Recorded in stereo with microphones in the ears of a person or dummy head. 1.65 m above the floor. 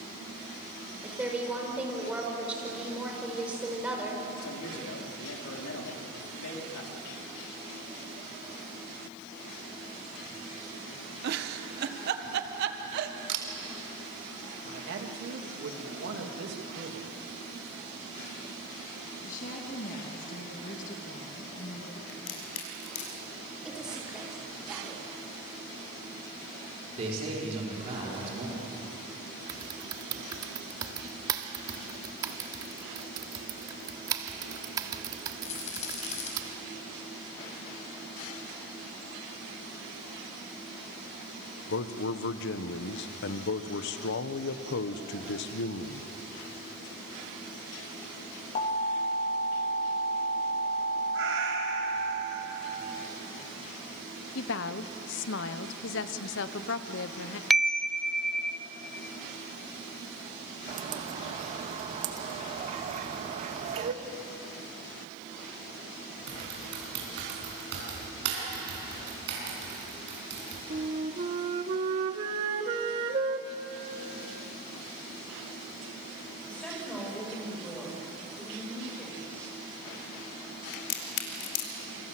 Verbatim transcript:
If there be one thing in the world which can be more hideous than another, my attitude would be one of disapproval. The shaggy man stands the worst of all. It's a secret, Daddy. They say he's on the prowl once more. Both were Virginians, and both were strongly opposed to disunion. He bowed, smiled, possessed himself abruptly of her neck.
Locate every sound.
1.0 s a woman speaking: 10° right (ahead or behind), 5.5 m
4.4 s a man speaking: 80° left, 4 m
11.2 s a giggle: 60° right (ahead or behind), 1.6 m
13.3 s a camera shutter: 80° right, 4 m
14.6 s a man speaking: 65° right (ahead or behind), 3 m
19.2 s a woman speaking: 45° left (ahead or behind), 2 m
22.1 s a crack: 80° left, 6 m
23.6 s a woman speaking: 5° right (ahead or behind), 4.5 m
27.0 s a man speaking: 35° right (ahead or behind), 5 m
29.5 s typing on a keyboard: 25° right (ahead or behind), 1.6 m
35.4 s a rattle: 40° left (ahead or behind), 6 m
41.7 s a man speaking: 70° left (ahead or behind), 1.2 m
48.5 s an alarm: 40° left (ahead or behind), 4 m
51.1 s a cat meowing: 80° right, 5.5 m
54.4 s a woman speaking: 70° left (ahead or behind), 1.0 m
57.5 s a chime: centre (ahead or behind), 0.6 m
60.7 s a bird: 40° right (ahead or behind), 1.6 m
66.3 s typing on a keyboard: 65° right (ahead or behind), 8.5 m
70.7 s a flute: 25° right (ahead or behind), 1.1 m
76.5 s a woman speaking: 5° left (ahead or behind), 8 m
80.7 s a crack: 70° left (ahead or behind), 3.5 m